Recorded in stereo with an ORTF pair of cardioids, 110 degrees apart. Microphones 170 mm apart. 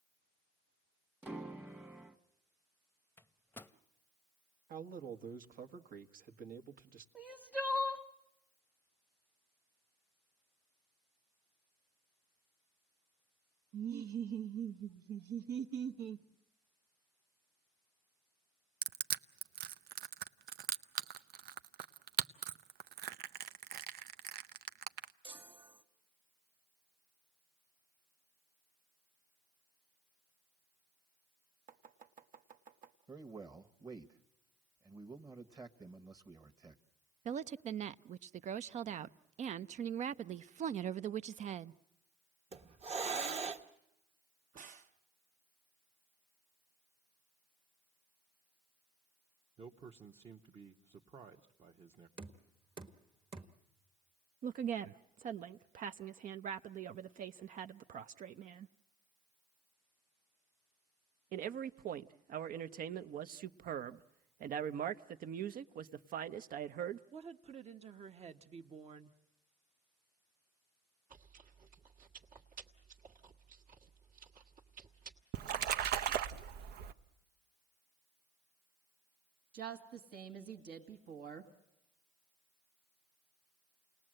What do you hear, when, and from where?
1.2 s a piano: 10° right, 1.3 m
3.2 s a microwave: 15° left, 0.8 m
4.7 s a man speaking: 60° right, 1.4 m
7.2 s crying: 5° right, 1.1 m
13.7 s laughter: 70° right, 1.0 m
18.8 s crushing: 65° right, 0.6 m
25.2 s a chime: 30° right, 1.9 m
31.7 s chopping: 50° right, 1.1 m
33.1 s a man speaking: 20° right, 1.4 m
37.2 s a woman speaking: 50° right, 0.6 m
42.5 s a hiss: 35° right, 1.4 m
44.5 s a crack: 45° right, 1.2 m
49.6 s a man speaking: 35° right, 1.1 m
52.2 s knocking: 30° right, 1.5 m
54.4 s a woman speaking: 50° right, 0.6 m
61.3 s a man speaking: 55° right, 0.8 m
67.1 s a woman speaking: 40° right, 1.1 m
71.1 s chewing: 55° right, 1.6 m
75.3 s a splash: 65° right, 0.8 m
79.5 s a woman speaking: 65° right, 2 m